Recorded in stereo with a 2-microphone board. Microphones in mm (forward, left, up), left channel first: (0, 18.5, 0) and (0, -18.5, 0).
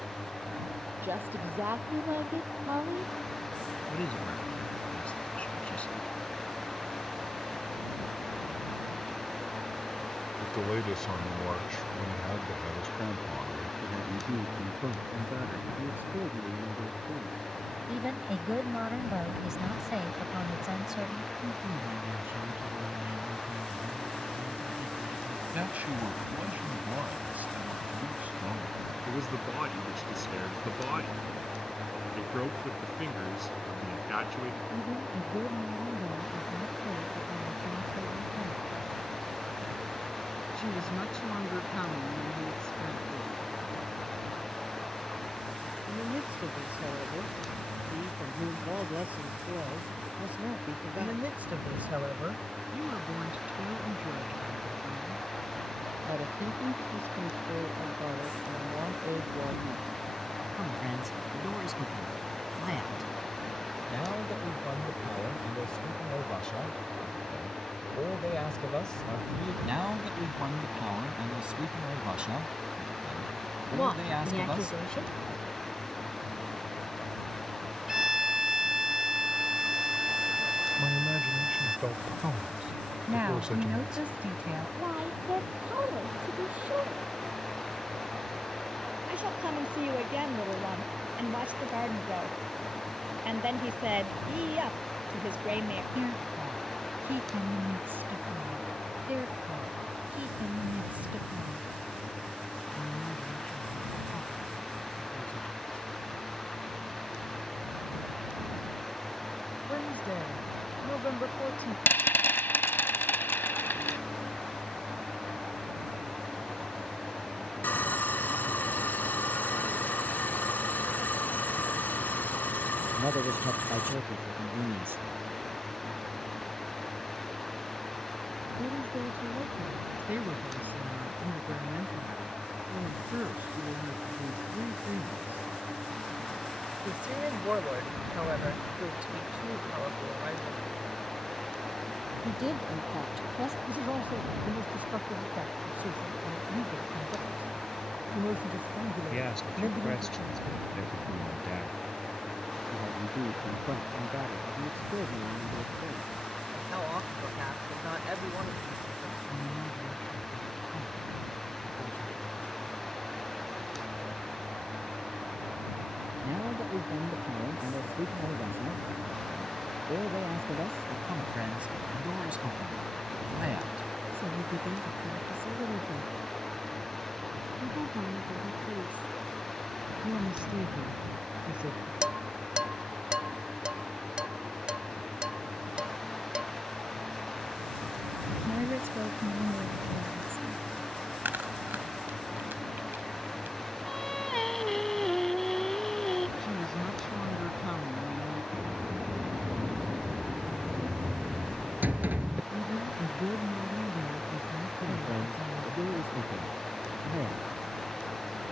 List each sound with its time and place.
1.0 s a woman speaking: 70° right (ahead or behind)
3.9 s a man speaking: 35° left (ahead or behind)
10.4 s a man speaking: 15° left (ahead or behind)
13.8 s a man speaking: 60° right (ahead or behind)
17.9 s a woman speaking: 15° right (ahead or behind)
21.4 s a man speaking: 65° right (ahead or behind)
25.5 s a man speaking: 45° right (ahead or behind)
29.1 s a man speaking: 5° right (ahead or behind)
34.7 s a woman speaking: 10° right (ahead or behind)
40.5 s a woman speaking: 20° left (ahead or behind)
45.9 s a man speaking: 40° right (ahead or behind)
51.0 s a man speaking: 45° right (ahead or behind)
52.7 s a woman speaking: 35° right (ahead or behind)
56.0 s a woman speaking: 85° right
60.5 s a man speaking: 5° right (ahead or behind)
63.9 s a man speaking: 20° left (ahead or behind)
69.6 s a man speaking: 30° right (ahead or behind)
73.7 s a woman speaking: 20° left (ahead or behind)
77.9 s a violin: 15° right (ahead or behind)
80.8 s a man speaking: 25° right (ahead or behind)
83.1 s a woman speaking: 45° right (ahead or behind)
84.8 s a woman speaking: 45° right (ahead or behind)
89.1 s a woman speaking: 35° right (ahead or behind)
95.9 s a woman speaking: 65° right (ahead or behind)
99.1 s a woman speaking: 45° right (ahead or behind)
102.7 s a man speaking: 35° left (ahead or behind)
109.7 s a woman speaking: 50° left (ahead or behind)
111.9 s a rattle: 70° left (ahead or behind)
117.6 s sawing: 55° left (ahead or behind)
123.0 s a man speaking: 75° right (ahead or behind)
128.6 s a woman speaking: 60° right (ahead or behind)
130.0 s a woman speaking: 55° right (ahead or behind)
136.8 s a woman speaking: 35° right (ahead or behind)
142.2 s a woman speaking: 15° right (ahead or behind)
143.7 s a man speaking: 45° right (ahead or behind)
149.1 s a man speaking: 10° left (ahead or behind)
152.7 s a man speaking: 85° right
156.5 s a man speaking: 25° right (ahead or behind)
159.3 s a man speaking: 55° left (ahead or behind)
166.2 s a man speaking: 80° right
171.1 s a man speaking: 35° right (ahead or behind)
174.1 s a woman speaking: 65° right (ahead or behind)
177.6 s a woman speaking: 45° right (ahead or behind)
180.0 s a woman speaking: 30° right (ahead or behind)
182.0 s dishes clattering: 25° right (ahead or behind)
188.4 s a woman speaking: 80° right
191.2 s chewing: 65° right (ahead or behind)
193.8 s singing: 10° left (ahead or behind)
196.4 s a woman speaking: 15° left (ahead or behind)
198.5 s a sliding door: 50° right (ahead or behind)
202.5 s a woman speaking: 40° right (ahead or behind)
204.8 s a man speaking: 60° right (ahead or behind)